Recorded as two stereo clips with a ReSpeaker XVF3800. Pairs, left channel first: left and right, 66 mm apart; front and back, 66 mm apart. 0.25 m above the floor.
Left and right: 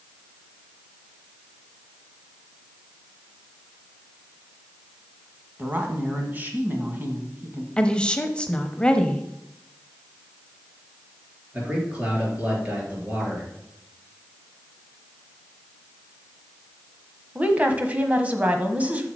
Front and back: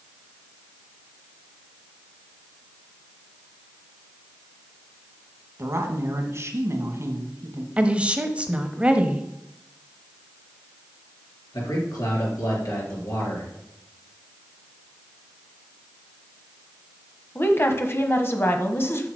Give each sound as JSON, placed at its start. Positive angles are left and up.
{"t": 5.6, "sound": "a woman speaking", "azimuth_deg": -145, "distance_m": 1.9}
{"t": 7.8, "sound": "a woman speaking", "azimuth_deg": 140, "distance_m": 0.9}
{"t": 11.5, "sound": "a man speaking", "azimuth_deg": -25, "distance_m": 4.5}
{"t": 17.4, "sound": "a woman speaking", "azimuth_deg": -35, "distance_m": 1.3}